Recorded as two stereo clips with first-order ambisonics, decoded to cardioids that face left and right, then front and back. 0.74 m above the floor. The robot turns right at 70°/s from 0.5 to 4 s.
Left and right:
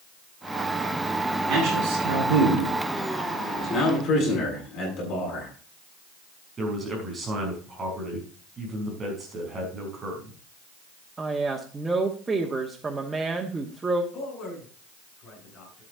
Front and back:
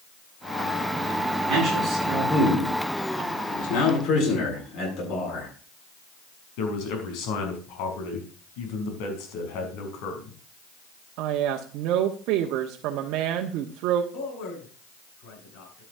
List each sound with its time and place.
1.5 s a man speaking: 130° right, 8.5 m; by 5.5 s 45° left, 8.5 m
6.6 s a man speaking: 15° right, 5.5 m
11.2 s a woman speaking: 165° right, 1.2 m
14.1 s a man speaking: 30° left, 7.5 m